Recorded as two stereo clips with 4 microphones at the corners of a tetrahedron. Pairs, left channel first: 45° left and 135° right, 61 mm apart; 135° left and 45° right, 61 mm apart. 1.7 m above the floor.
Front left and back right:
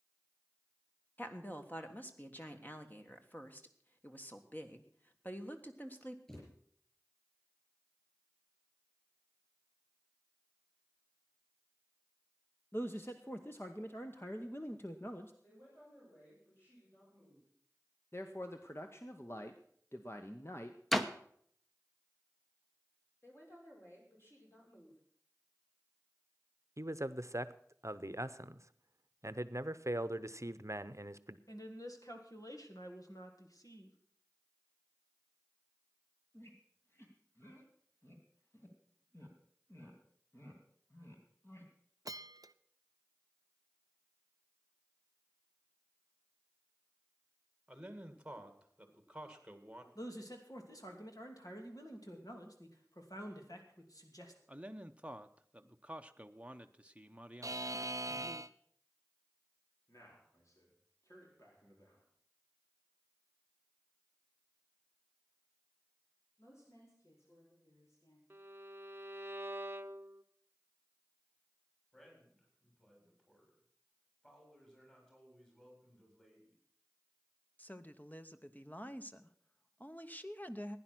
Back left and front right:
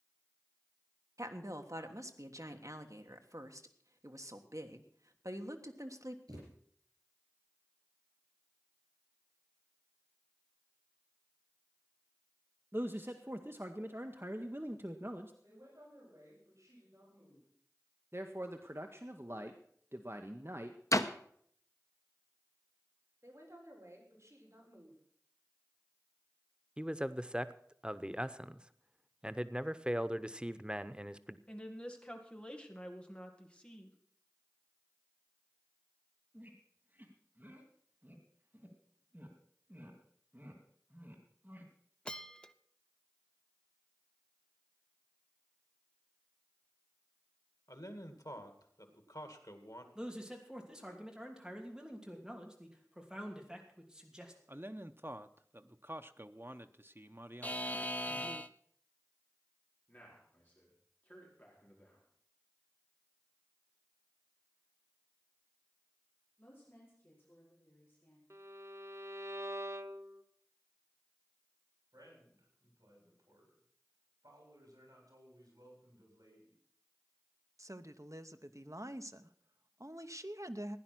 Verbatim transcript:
Cap'n Bill thought it must be a giant alligator at first. It was so big, but he looked at them sleep. Those who set forth this argument are entirely willing to acknowledge. They went on their way, but she did not move. Therefore, the production of light, dividing night. They went on their way, but she did not move. He was of the sect of the Essens, and had never failed or deceived men in his... And in this calculation I was not deceived. Olenin thought that Lukashka wanted... Those who set forth this argument are entirely willing to acknowledge the profound effect which suggests... Olenin thought that Lukashka wanted to see Mariana. Now, I said, turn it back into the house. Most men's kids were of a very scant. Friend, replied the porter, fowlers are not always welcomed of ladies. So did Elizabeth Eliza, only she had to have...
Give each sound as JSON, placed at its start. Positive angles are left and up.
{"t": 1.2, "sound": "a woman speaking", "azimuth_deg": -15, "distance_m": 1.4}
{"t": 6.3, "sound": "a thud", "azimuth_deg": -35, "distance_m": 9.5}
{"t": 12.7, "sound": "a man speaking", "azimuth_deg": 0, "distance_m": 0.9}
{"t": 15.4, "sound": "a woman speaking", "azimuth_deg": -5, "distance_m": 7.5}
{"t": 18.1, "sound": "a man speaking", "azimuth_deg": 0, "distance_m": 0.8}
{"t": 20.9, "sound": "a door slam", "azimuth_deg": 130, "distance_m": 0.9}
{"t": 23.2, "sound": "a woman speaking", "azimuth_deg": -5, "distance_m": 5.0}
{"t": 26.8, "sound": "a man speaking", "azimuth_deg": -120, "distance_m": 0.7}
{"t": 31.5, "sound": "a woman speaking", "azimuth_deg": 60, "distance_m": 2.0}
{"t": 36.3, "sound": "a squeak", "azimuth_deg": 10, "distance_m": 2.5}
{"t": 42.0, "sound": "a bell", "azimuth_deg": -150, "distance_m": 0.5}
{"t": 47.7, "sound": "a man speaking", "azimuth_deg": 150, "distance_m": 2.0}
{"t": 50.0, "sound": "a man speaking", "azimuth_deg": 35, "distance_m": 3.0}
{"t": 54.5, "sound": "a man speaking", "azimuth_deg": -75, "distance_m": 0.6}
{"t": 57.4, "sound": "a buzzer", "azimuth_deg": -160, "distance_m": 0.5}
{"t": 59.9, "sound": "a man speaking", "azimuth_deg": 75, "distance_m": 4.5}
{"t": 66.4, "sound": "a woman speaking", "azimuth_deg": 80, "distance_m": 5.5}
{"t": 68.3, "sound": "a violin", "azimuth_deg": -85, "distance_m": 0.6}
{"t": 71.9, "sound": "a man speaking", "azimuth_deg": -30, "distance_m": 8.0}
{"t": 77.6, "sound": "a woman speaking", "azimuth_deg": -15, "distance_m": 0.8}